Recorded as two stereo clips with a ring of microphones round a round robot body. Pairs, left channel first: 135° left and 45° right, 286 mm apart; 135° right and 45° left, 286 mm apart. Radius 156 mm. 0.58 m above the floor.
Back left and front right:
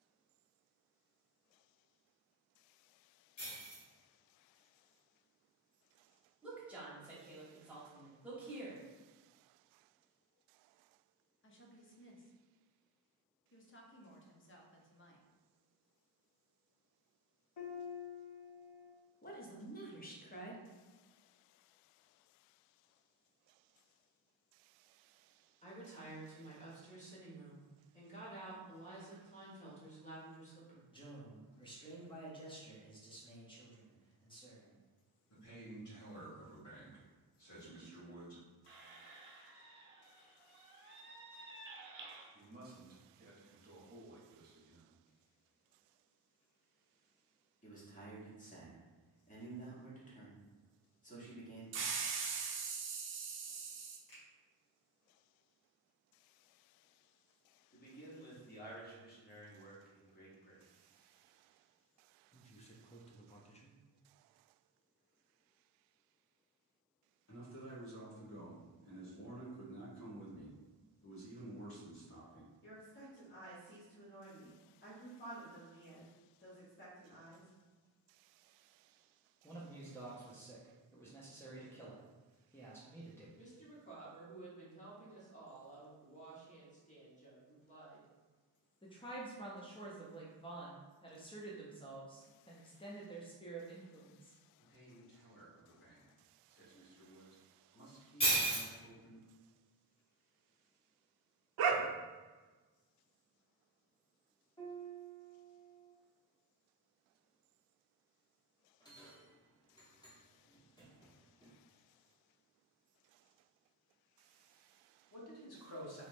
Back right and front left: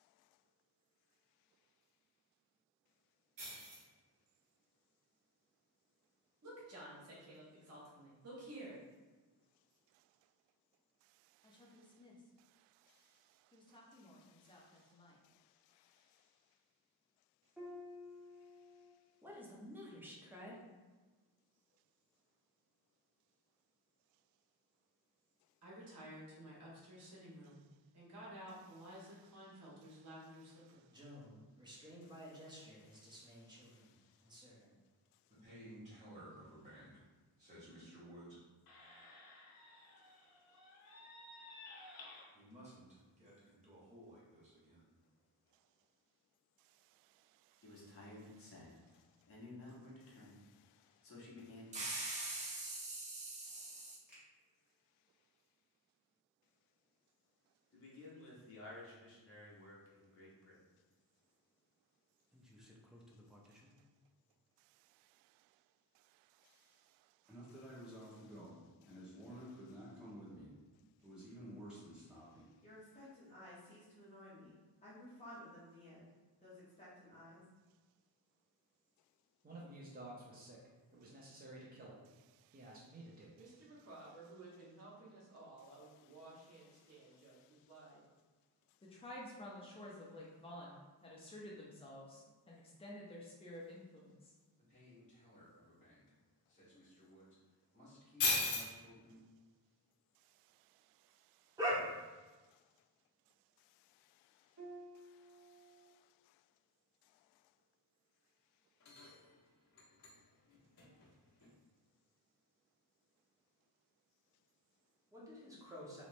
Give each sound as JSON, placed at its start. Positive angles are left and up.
{"t": 3.4, "sound": "breaking glass", "azimuth_deg": 90, "distance_m": 1.8}
{"t": 6.4, "sound": "a woman speaking", "azimuth_deg": 40, "distance_m": 1.4}
{"t": 11.4, "sound": "a woman speaking", "azimuth_deg": 160, "distance_m": 0.7}
{"t": 17.6, "sound": "a piano", "azimuth_deg": 135, "distance_m": 0.7}
{"t": 19.2, "sound": "a woman speaking", "azimuth_deg": 120, "distance_m": 0.7}
{"t": 25.6, "sound": "a woman speaking", "azimuth_deg": 70, "distance_m": 1.5}
{"t": 30.9, "sound": "a man speaking", "azimuth_deg": 95, "distance_m": 1.1}
{"t": 35.3, "sound": "a man speaking", "azimuth_deg": 110, "distance_m": 1.6}
{"t": 38.7, "sound": "a squeak", "azimuth_deg": -100, "distance_m": 0.7}
{"t": 42.3, "sound": "a man speaking", "azimuth_deg": -10, "distance_m": 1.2}
{"t": 47.6, "sound": "a man speaking", "azimuth_deg": -165, "distance_m": 1.3}
{"t": 51.7, "sound": "a hiss", "azimuth_deg": -15, "distance_m": 0.7}
{"t": 54.1, "sound": "a finger snap", "azimuth_deg": 130, "distance_m": 1.9}
{"t": 57.7, "sound": "a man speaking", "azimuth_deg": -170, "distance_m": 1.2}
{"t": 62.3, "sound": "a man speaking", "azimuth_deg": 130, "distance_m": 0.6}
{"t": 67.3, "sound": "a man speaking", "azimuth_deg": 130, "distance_m": 1.6}
{"t": 72.6, "sound": "a woman speaking", "azimuth_deg": 165, "distance_m": 1.3}
{"t": 79.4, "sound": "a man speaking", "azimuth_deg": 60, "distance_m": 0.6}
{"t": 83.4, "sound": "a woman speaking", "azimuth_deg": 75, "distance_m": 1.2}
{"t": 88.8, "sound": "a woman speaking", "azimuth_deg": -175, "distance_m": 0.6}
{"t": 94.6, "sound": "a man speaking", "azimuth_deg": 165, "distance_m": 1.8}
{"t": 98.2, "sound": "breaking glass", "azimuth_deg": -155, "distance_m": 1.2}
{"t": 101.6, "sound": "a dog barking", "azimuth_deg": -35, "distance_m": 0.5}
{"t": 104.6, "sound": "a piano", "azimuth_deg": 65, "distance_m": 1.2}
{"t": 108.8, "sound": "a bell", "azimuth_deg": -150, "distance_m": 1.3}
{"t": 115.1, "sound": "a man speaking", "azimuth_deg": 120, "distance_m": 1.0}